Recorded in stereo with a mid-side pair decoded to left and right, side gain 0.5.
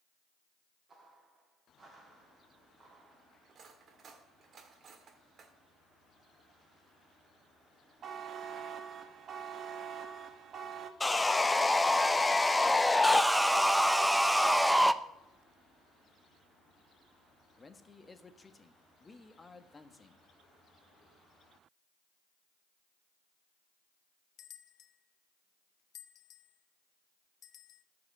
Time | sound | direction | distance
0.9 | footsteps | 30° right | 5 m
3.5 | cutlery clinking | 50° right | 1.6 m
8.0 | a buzzer | 50° right | 1.1 m
11.0 | sawing | 15° left | 0.6 m
13.0 | sawing | 5° right | 0.6 m
17.6 | a man speaking | 25° left | 1.2 m
24.4 | a bell | 60° left | 0.8 m